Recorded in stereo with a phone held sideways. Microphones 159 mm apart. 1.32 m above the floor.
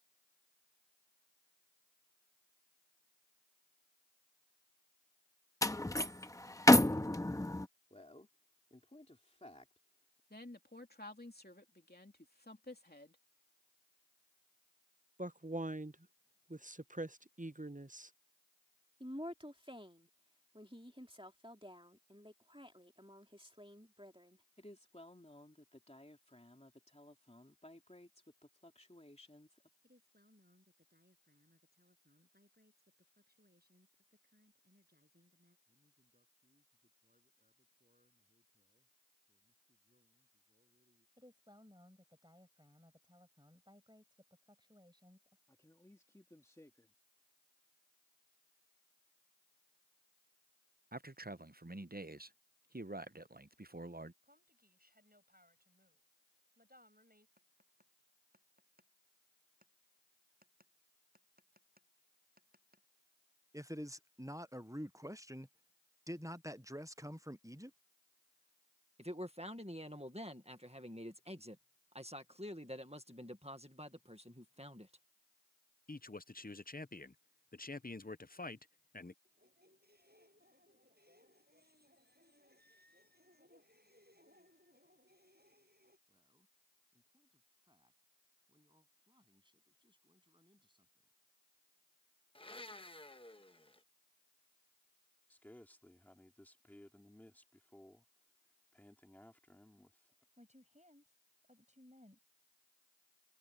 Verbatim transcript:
Well, in point of fact... Then the poor traveling servant began to thump his head. Buck whined with suppressed eagerness. Immortal fame, when he himself fell down and lay quietly among his slain brethren. It is well known that the diaphragm of a telephone vibrates with the fluctuations of It is well known that the diaphragm of a telephone vibrates with the fluctuations of the current energizing the met. Women's inductees of the private laboratory in the hotel, where Mister Jones is already... It is well known that the diaphragm of a telephone vibrates with the fluctuations of... I can at least keep them sacred. After traveling for many days, he arrived at length before large... Comte de Guiche had no power to move. Madame remained... If it is not a rude question, did not that dress come from Egypt? If it were found in the animal then, after having made its exit, I saw clearly that it must have been deposited by the person who found it. Each was to choose a champion. The champions were to fight, and the... Well, in point of fact, when your flying ship is just going to run into something. Scarcely had he disappeared in the mist before, panting after him with... My two hands are the two men.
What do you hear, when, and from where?
5.6 s a door slam: 20° left (ahead or behind)
7.9 s a man speaking: 45° left (ahead or behind)
10.3 s a woman speaking: 85° left
15.2 s a woman speaking: 55° right (ahead or behind)
19.0 s a woman speaking: 35° right (ahead or behind)
24.6 s a woman speaking: 40° left (ahead or behind)
29.8 s a woman speaking: 75° right (ahead or behind)
35.7 s a man speaking: 55° right (ahead or behind)
41.2 s a woman speaking: 25° right (ahead or behind)
45.5 s a man speaking: 20° left (ahead or behind)
50.9 s a man speaking: 70° right (ahead or behind)
54.2 s a woman speaking: 70° right (ahead or behind)
57.4 s tapping: 70° right (ahead or behind)
63.5 s a man speaking: 20° right (ahead or behind)
69.0 s a man speaking: 40° right (ahead or behind)
75.9 s a man speaking: 65° left (ahead or behind)
79.2 s a squeak: 85° right
86.1 s a man speaking: 30° right (ahead or behind)
92.3 s a blender: 35° left (ahead or behind)
95.3 s a man speaking: 10° left (ahead or behind)
100.4 s a woman speaking: 50° right (ahead or behind)